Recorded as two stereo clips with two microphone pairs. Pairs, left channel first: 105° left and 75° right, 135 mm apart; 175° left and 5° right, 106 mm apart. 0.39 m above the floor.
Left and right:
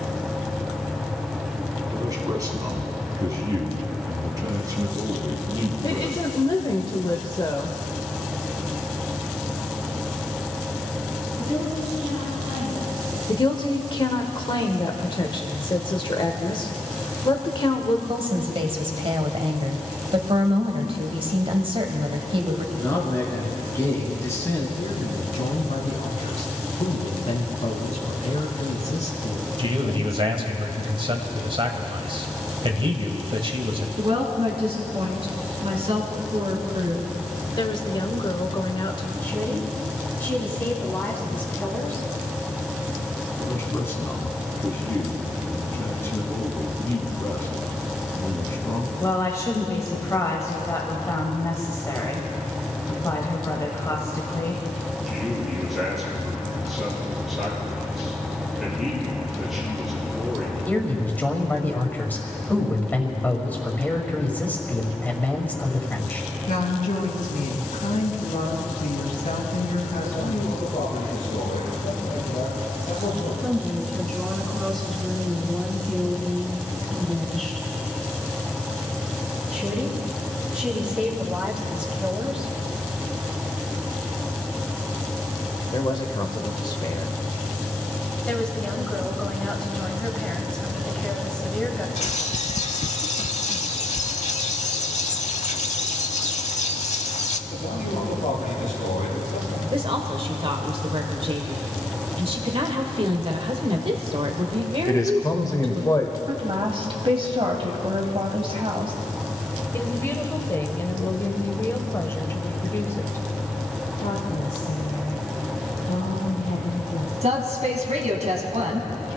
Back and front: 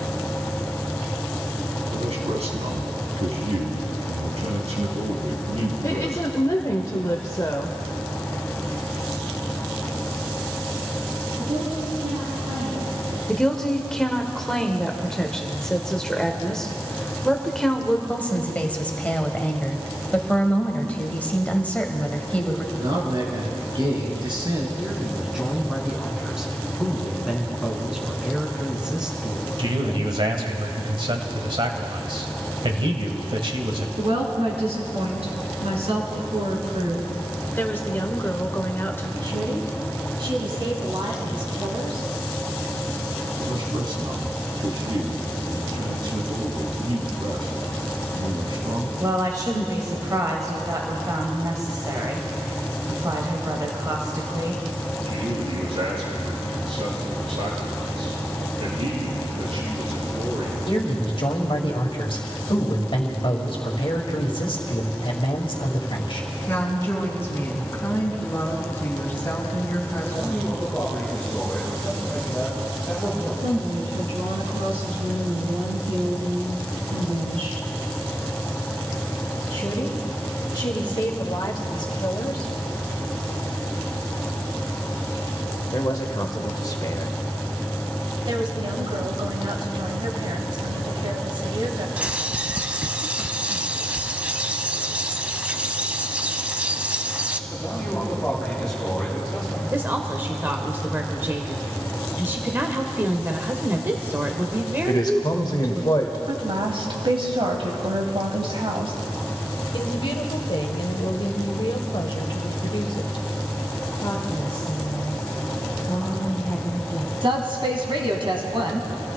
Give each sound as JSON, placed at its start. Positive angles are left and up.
{"t": 1.9, "sound": "a man speaking", "azimuth_deg": -10, "distance_m": 3.0}
{"t": 5.8, "sound": "a woman speaking", "azimuth_deg": 140, "distance_m": 1.1}
{"t": 11.4, "sound": "a woman speaking", "azimuth_deg": 25, "distance_m": 5.5}
{"t": 13.3, "sound": "a woman speaking", "azimuth_deg": 95, "distance_m": 1.3}
{"t": 18.1, "sound": "a woman speaking", "azimuth_deg": -110, "distance_m": 1.8}
{"t": 22.7, "sound": "a man speaking", "azimuth_deg": 40, "distance_m": 4.5}
{"t": 24.8, "sound": "a man speaking", "azimuth_deg": 75, "distance_m": 4.0}
{"t": 29.6, "sound": "a man speaking", "azimuth_deg": -30, "distance_m": 1.7}
{"t": 34.0, "sound": "a woman speaking", "azimuth_deg": -30, "distance_m": 3.5}
{"t": 37.6, "sound": "a woman speaking", "azimuth_deg": 120, "distance_m": 1.3}
{"t": 39.2, "sound": "a woman speaking", "azimuth_deg": 30, "distance_m": 3.5}
{"t": 43.4, "sound": "a man speaking", "azimuth_deg": 35, "distance_m": 3.0}
{"t": 49.0, "sound": "a woman speaking", "azimuth_deg": 45, "distance_m": 1.9}
{"t": 55.1, "sound": "a man speaking", "azimuth_deg": 15, "distance_m": 8.0}
{"t": 60.7, "sound": "a man speaking", "azimuth_deg": 180, "distance_m": 2.5}
{"t": 66.5, "sound": "a woman speaking", "azimuth_deg": 105, "distance_m": 4.0}
{"t": 70.0, "sound": "a man speaking", "azimuth_deg": 85, "distance_m": 7.5}
{"t": 73.4, "sound": "a woman speaking", "azimuth_deg": 20, "distance_m": 4.0}
{"t": 79.5, "sound": "a woman speaking", "azimuth_deg": -155, "distance_m": 2.5}
{"t": 85.7, "sound": "a man speaking", "azimuth_deg": 145, "distance_m": 1.0}
{"t": 88.3, "sound": "a woman speaking", "azimuth_deg": 25, "distance_m": 2.0}
{"t": 92.0, "sound": "a bird", "azimuth_deg": 70, "distance_m": 0.7}
{"t": 97.5, "sound": "a man speaking", "azimuth_deg": 90, "distance_m": 7.5}
{"t": 99.7, "sound": "a woman speaking", "azimuth_deg": -70, "distance_m": 1.4}
{"t": 104.8, "sound": "a man speaking", "azimuth_deg": 155, "distance_m": 1.5}
{"t": 106.3, "sound": "a woman speaking", "azimuth_deg": -30, "distance_m": 2.5}
{"t": 109.7, "sound": "a woman speaking", "azimuth_deg": 175, "distance_m": 1.7}
{"t": 114.0, "sound": "a woman speaking", "azimuth_deg": 105, "distance_m": 2.5}
{"t": 117.2, "sound": "a woman speaking", "azimuth_deg": -45, "distance_m": 2.5}